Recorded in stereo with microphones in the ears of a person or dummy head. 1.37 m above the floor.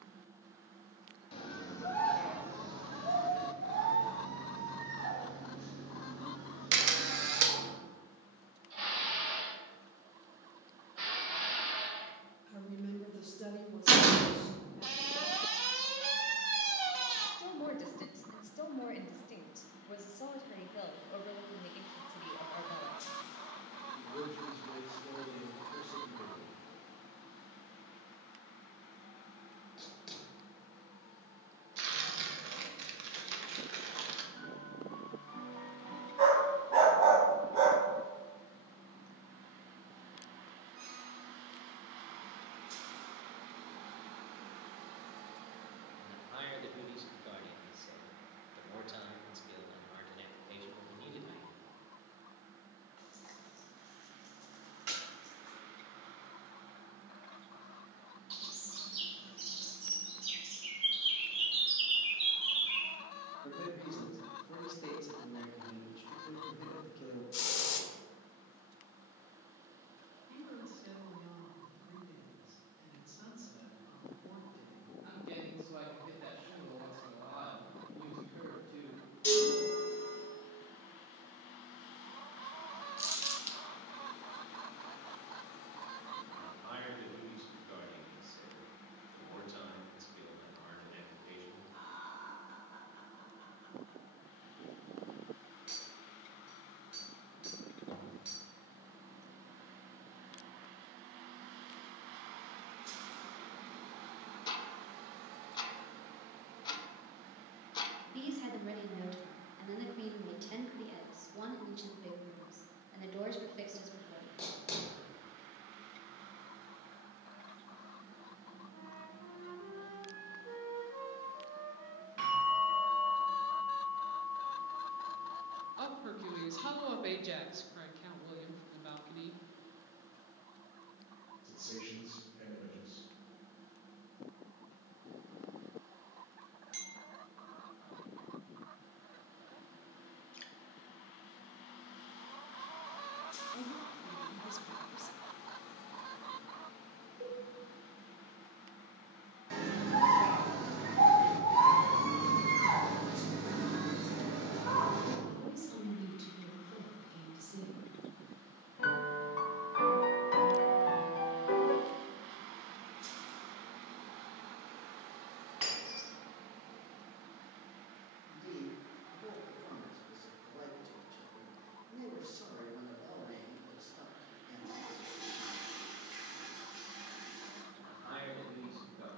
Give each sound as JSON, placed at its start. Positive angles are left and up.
{"t": 1.3, "sound": "a scream", "side_deg": 30, "distance_m": 0.9}
{"t": 6.7, "sound": "a camera shutter", "side_deg": -60, "distance_m": 0.9}
{"t": 8.7, "sound": "dishes clattering", "side_deg": -85, "distance_m": 3.0}
{"t": 12.5, "sound": "a woman speaking", "side_deg": 0, "distance_m": 0.9}
{"t": 13.9, "sound": "a door slam", "side_deg": -70, "distance_m": 1.2}
{"t": 17.4, "sound": "a woman speaking", "side_deg": 40, "distance_m": 0.6}
{"t": 23.9, "sound": "a man speaking", "side_deg": -15, "distance_m": 1.5}
{"t": 29.8, "sound": "writing", "side_deg": 0, "distance_m": 1.4}
{"t": 31.8, "sound": "tearing paper", "side_deg": -70, "distance_m": 1.0}
{"t": 34.3, "sound": "a piano", "side_deg": -55, "distance_m": 3.0}
{"t": 36.2, "sound": "a dog barking", "side_deg": -35, "distance_m": 2.0}
{"t": 40.8, "sound": "a squeak", "side_deg": -45, "distance_m": 0.7}
{"t": 46.0, "sound": "a man speaking", "side_deg": -25, "distance_m": 1.2}
{"t": 53.0, "sound": "frying", "side_deg": -55, "distance_m": 2.5}
{"t": 58.3, "sound": "a bird", "side_deg": -30, "distance_m": 1.4}
{"t": 63.4, "sound": "a man speaking", "side_deg": 25, "distance_m": 1.6}
{"t": 67.3, "sound": "a hiss", "side_deg": 60, "distance_m": 0.9}
{"t": 70.3, "sound": "a woman speaking", "side_deg": -55, "distance_m": 2.0}
{"t": 75.0, "sound": "a man speaking", "side_deg": -55, "distance_m": 1.0}
{"t": 79.2, "sound": "a chime", "side_deg": 10, "distance_m": 2.5}
{"t": 83.0, "sound": "crumpling", "side_deg": -10, "distance_m": 1.0}
{"t": 86.3, "sound": "a man speaking", "side_deg": -75, "distance_m": 1.9}
{"t": 91.7, "sound": "laughter", "side_deg": -60, "distance_m": 2.5}
{"t": 95.7, "sound": "a clink", "side_deg": -5, "distance_m": 3.0}
{"t": 97.9, "sound": "knocking", "side_deg": 20, "distance_m": 0.7}
{"t": 104.5, "sound": "ticking", "side_deg": 20, "distance_m": 0.6}
{"t": 108.1, "sound": "a woman speaking", "side_deg": -40, "distance_m": 1.4}
{"t": 114.4, "sound": "writing", "side_deg": 10, "distance_m": 1.8}
{"t": 118.7, "sound": "a flute", "side_deg": -75, "distance_m": 2.5}
{"t": 122.2, "sound": "a bell", "side_deg": -45, "distance_m": 3.0}
{"t": 125.8, "sound": "a woman speaking", "side_deg": -60, "distance_m": 0.9}
{"t": 131.4, "sound": "a man speaking", "side_deg": -60, "distance_m": 1.4}
{"t": 136.7, "sound": "a clink", "side_deg": -75, "distance_m": 1.4}
{"t": 140.3, "sound": "dripping", "side_deg": 10, "distance_m": 0.5}
{"t": 143.5, "sound": "a woman speaking", "side_deg": 35, "distance_m": 0.5}
{"t": 147.2, "sound": "a cowbell", "side_deg": -40, "distance_m": 1.6}
{"t": 149.5, "sound": "a scream", "side_deg": -65, "distance_m": 1.8}
{"t": 155.3, "sound": "a woman speaking", "side_deg": -60, "distance_m": 2.0}
{"t": 158.8, "sound": "a piano", "side_deg": 55, "distance_m": 0.7}
{"t": 165.6, "sound": "breaking glass", "side_deg": -25, "distance_m": 1.4}
{"t": 168.3, "sound": "a man speaking", "side_deg": -20, "distance_m": 1.8}
{"t": 174.6, "sound": "a toilet flushing", "side_deg": -20, "distance_m": 1.0}
{"t": 177.7, "sound": "a man speaking", "side_deg": -85, "distance_m": 1.5}